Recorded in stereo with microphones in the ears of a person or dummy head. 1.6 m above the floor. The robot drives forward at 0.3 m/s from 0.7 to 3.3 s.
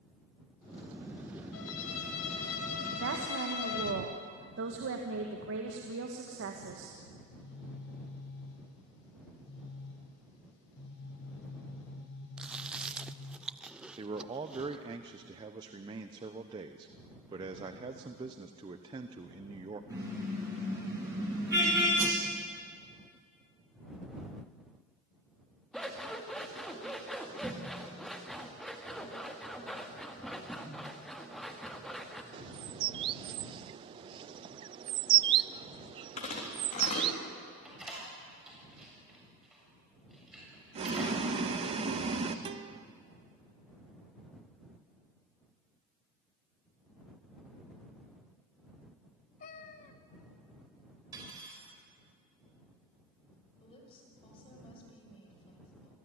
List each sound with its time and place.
1.5 s a violin: 75° left (ahead or behind), 3 m
2.9 s a woman speaking: 70° right (ahead or behind), 1.8 m; by 7.0 s 65° right (ahead or behind), 1.9 m
7.2 s a phone buzzing: 65° left (ahead or behind), 9 m
12.4 s chewing: 10° right (ahead or behind), 0.7 m
14.0 s a man speaking: 35° right (ahead or behind), 0.9 m
19.9 s a car horn: 20° right (ahead or behind), 8.5 m
22.0 s a whoosh: 15° right (ahead or behind), 2.0 m
25.7 s scissors: centre (ahead or behind), 2 m
32.3 s a bird: 35° right (ahead or behind), 0.5 m
36.2 s chewing: 40° left (ahead or behind), 3.5 m
37.6 s a door slam: 10° right (ahead or behind), 7.5 m
40.8 s boiling: 35° right (ahead or behind), 1.3 m
42.5 s a guitar: 30° right (ahead or behind), 0.5 m
49.4 s a cat meowing: 30° left (ahead or behind), 1.1 m
51.1 s cutlery clinking: 30° right (ahead or behind), 5 m
53.6 s a woman speaking: 25° left (ahead or behind), 6.5 m